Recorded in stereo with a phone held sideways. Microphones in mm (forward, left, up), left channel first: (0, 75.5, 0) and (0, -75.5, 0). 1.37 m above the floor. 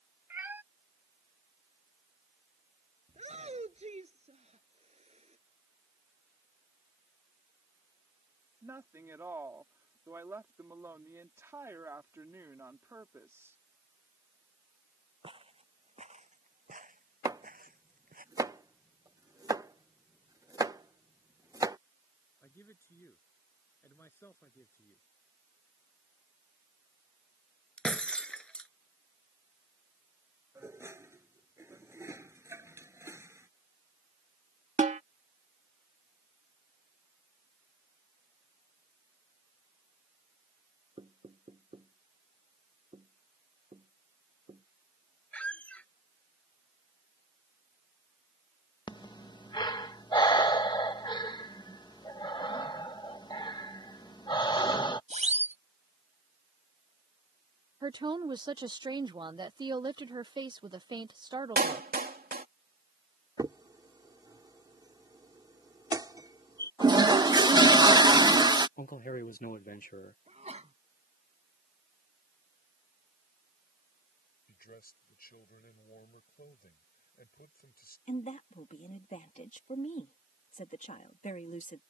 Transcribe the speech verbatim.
Oh, Jesus. Nothing at all, though I left them alone the entire afternoon on purpose. I give it to you, and myself I give to you. Her tone was such a strange one that Theo lifted her face with a faint, startled look. Uncle Harry was no adventurer. He dressed the children in warmer clothing and put them to sleep. And that will be an advantage for me, said the child, very lucid.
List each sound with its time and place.
0.3 s a cat meowing: 15° right (ahead or behind)
3.1 s a shout: 45° right (ahead or behind)
8.6 s a woman speaking: 15° right (ahead or behind)
15.2 s footsteps: 35° right (ahead or behind); by 18.2 s 70° right (ahead or behind)
17.2 s chopping: 25° right (ahead or behind)
22.4 s a man speaking: 15° left (ahead or behind)
27.8 s breaking glass: 5° left (ahead or behind)
30.6 s dishes clattering: 15° right (ahead or behind)
34.8 s a snare drum: 55° right (ahead or behind)
41.0 s knocking: 35° right (ahead or behind)
45.3 s a squeak: 10° left (ahead or behind)
48.9 s breathing: 30° left (ahead or behind)
55.1 s a siren: 45° right (ahead or behind)
57.8 s a woman speaking: 30° right (ahead or behind)
61.6 s a clap: 85° right
63.4 s a crack: 25° right (ahead or behind)
66.8 s a toilet flushing: 30° right (ahead or behind)
68.8 s a man speaking: 65° left (ahead or behind)
70.3 s a sneeze: 45° right (ahead or behind)
74.5 s a man speaking: 85° left
78.1 s a woman speaking: 55° left (ahead or behind)